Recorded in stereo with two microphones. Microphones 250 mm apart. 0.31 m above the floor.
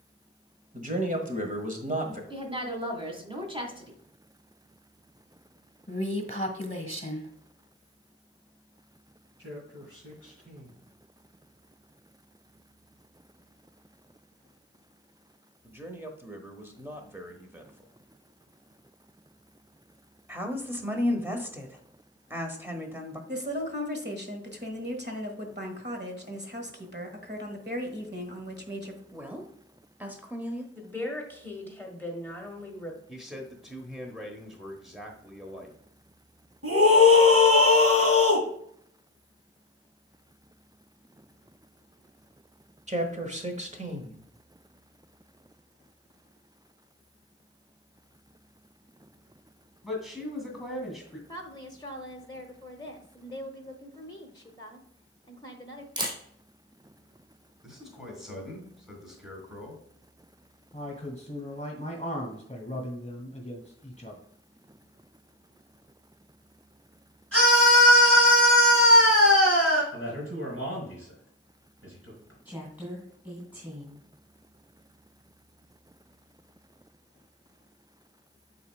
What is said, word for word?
The journey up the river was not very... We had neither lovers nor chastity. Repopulation. Chapter sixteen. The journey up the river was not very eventful. How is this money invested? Asked Henry Dunbar. This little conversation between the new tenant of Woodbine Cottage and his housekeeper occurred on the very evening on which Major... Well? Asked Cornelia. The barricade had been not only ripped... He said the two handwritings were exactly alike. Ooh! Chapter sixteen. But she was a clammish creature. Probably Estrella is there before this, and they will be looking for me, she thought, and climbed another... This is quite sudden, said the Scarecrow. I could sooner light my arms by rubbing them against each other. Ah! A letter to Armand, he said, as he took... Chapter eighteen.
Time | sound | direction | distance
0.7 | a man speaking | 30° right (ahead or behind) | 1.4 m
2.3 | a woman speaking | 20° right (ahead or behind) | 2.0 m
5.9 | a woman speaking | 30° left (ahead or behind) | 1.5 m
9.4 | a man speaking | 50° right (ahead or behind) | 1.8 m
15.6 | a man speaking | 10° right (ahead or behind) | 1.0 m
20.3 | a woman speaking | 10° right (ahead or behind) | 1.2 m
23.3 | a woman speaking | 45° right (ahead or behind) | 1.4 m
29.1 | a woman speaking | 5° right (ahead or behind) | 0.9 m
30.8 | a woman speaking | 10° left (ahead or behind) | 1.6 m
33.1 | a man speaking | centre (ahead or behind) | 1.1 m
36.6 | a scream | 65° right (ahead or behind) | 2 m
42.9 | a man speaking | 30° right (ahead or behind) | 1.3 m
49.8 | a woman speaking | centre (ahead or behind) | 2.0 m
51.3 | a woman speaking | 15° left (ahead or behind) | 0.9 m
56.0 | a camera shutter | 20° right (ahead or behind) | 2.5 m
57.6 | a man speaking | centre (ahead or behind) | 3 m
60.7 | a man speaking | 30° left (ahead or behind) | 1.8 m
67.3 | a scream | 60° right (ahead or behind) | 3 m
69.9 | a man speaking | 60° right (ahead or behind) | 4 m
72.5 | a woman speaking | 5° right (ahead or behind) | 2.5 m